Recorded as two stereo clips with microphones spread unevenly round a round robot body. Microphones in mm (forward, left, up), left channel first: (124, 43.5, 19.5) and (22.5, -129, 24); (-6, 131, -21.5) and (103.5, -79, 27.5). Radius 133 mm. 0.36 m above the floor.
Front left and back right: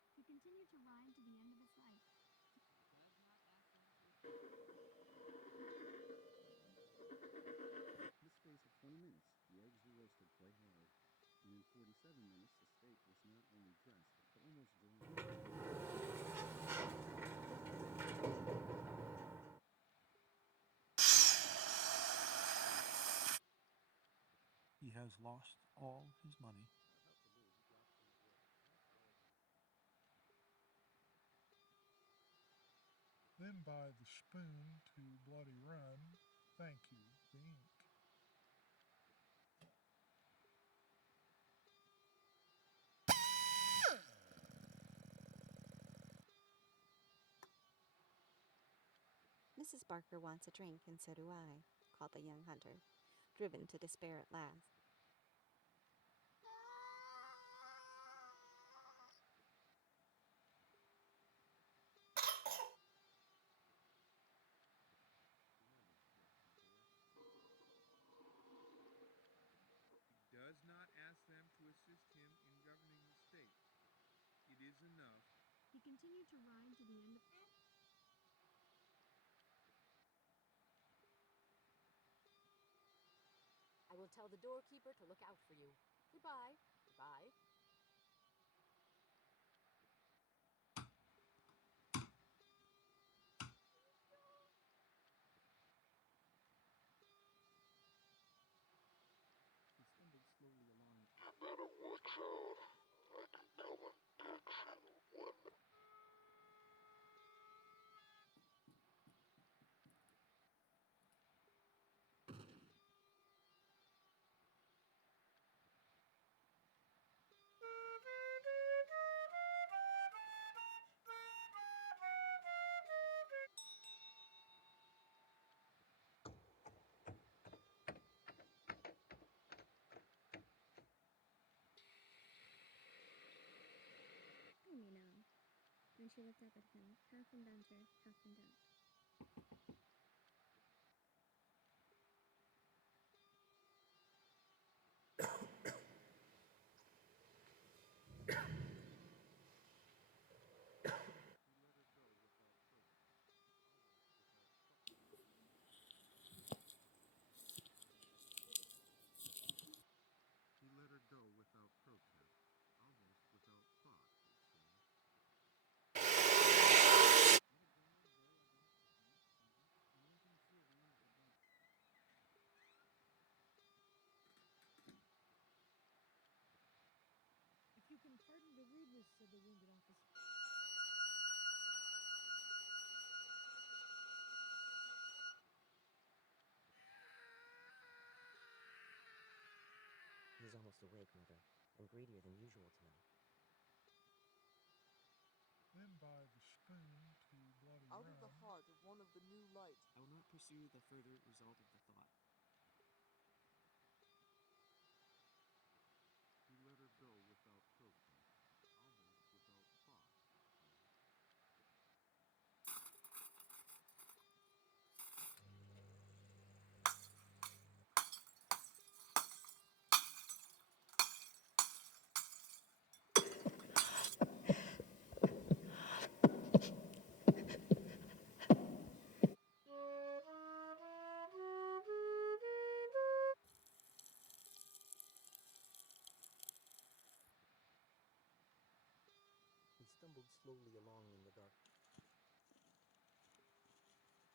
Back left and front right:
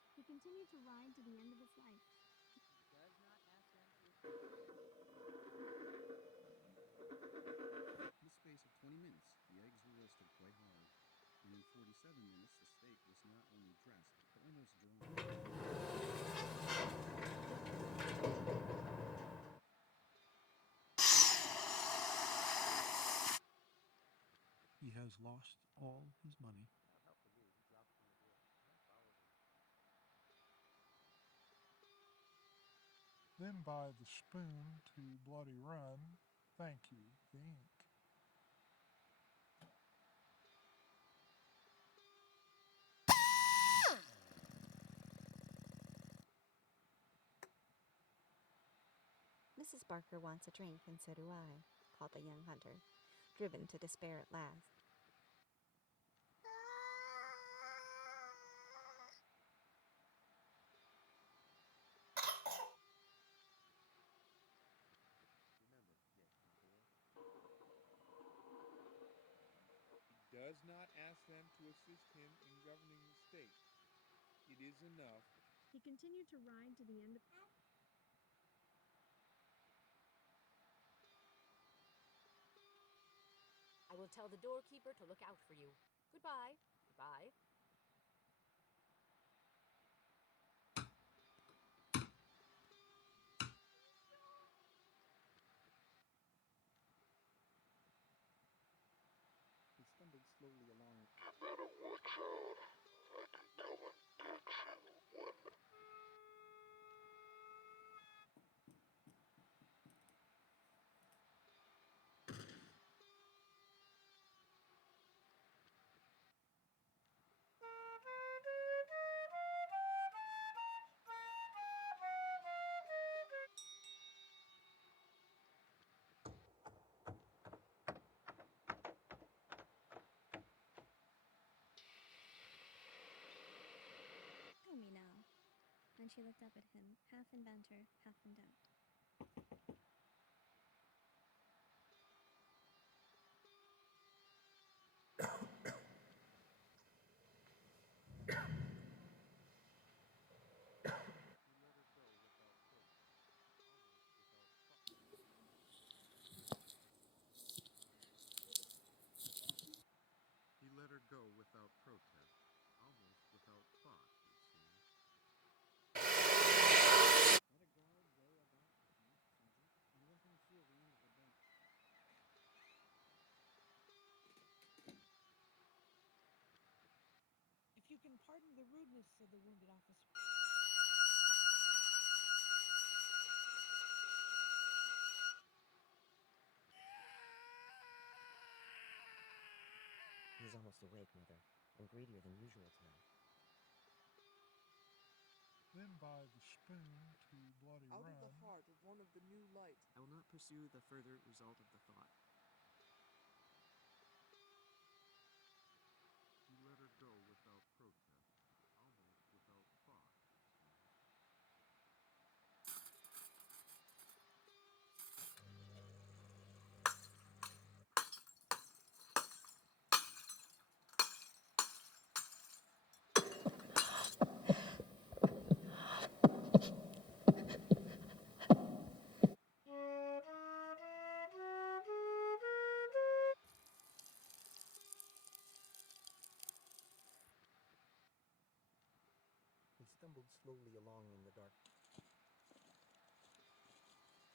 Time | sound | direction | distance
0.2 | a woman speaking | 40° left | ?
2.7 | a man speaking | 80° left | ?
4.2 | a dropped coin | 5° left | ?
8.2 | a man speaking | 135° left | ?
15.0 | a sliding door | straight behind | ?
21.0 | breathing | 155° right | ?
24.8 | a man speaking | 40° right | ?
26.9 | a man speaking | 110° left | ?
33.4 | a man speaking | 45° left | ?
39.6 | a microwave | 170° right | ?
43.1 | a drill | 175° right | ?
47.4 | boiling | 70° left | ?
49.6 | a woman speaking | 135° right | ?
56.4 | a cat meowing | 75° left | ?
62.2 | a cough | 115° right | ?
65.6 | a man speaking | 85° left | ?
67.2 | a dropped coin | 95° left | ?
70.1 | a man speaking | 55° left | ?
75.7 | a woman speaking | 85° left | ?
77.3 | a child speaking | 5° left | ?
83.9 | a woman speaking | 100° left | ?
90.8 | an alarm clock | 75° left | ?
93.7 | crying | 160° left | ?
99.8 | a man speaking | 60° left | ?
101.2 | laughter | 15° left | ?
105.7 | a flute | 80° left | ?
108.4 | knocking | 85° left | ?
112.3 | a gunshot | 170° left | ?
117.6 | a flute | 140° right | ?
123.6 | a bell | 20° right | ?
126.2 | running footsteps | 5° right | ?
131.8 | a hiss | 25° left | ?
134.6 | a woman speaking | 120° left | ?
139.2 | knocking | 90° left | ?
145.2 | a cough | 115° right | ?
151.5 | a man speaking | 105° left | ?
154.9 | crushing | 5° left | ?
160.6 | a man speaking | 100° left | ?
165.9 | a drill | 115° right | ?
167.5 | a man speaking | 70° left | ?
171.4 | a squeak | 55° left | ?
177.8 | a woman speaking | 115° left | ?
180.2 | a violin | 130° left | ?
186.7 | a scream | 110° left | ?
190.4 | a man speaking | 175° left | ?
195.7 | a man speaking | 80° left | ?
197.9 | a woman speaking | 5° right | ?
199.9 | a man speaking | 5° left | ?
206.5 | a man speaking | 150° left | ?
212.6 | cutlery clinking | 25° right | ?
215.2 | a microwave | 40° left | ?
216.8 | breaking glass | 155° right | ?
223.2 | breathing | 15° left | ?
229.7 | a flute | straight behind | ?
233.4 | a pop | straight ahead | ?
239.8 | a man speaking | 40° left | ?
241.7 | a drawer | 50° left | ?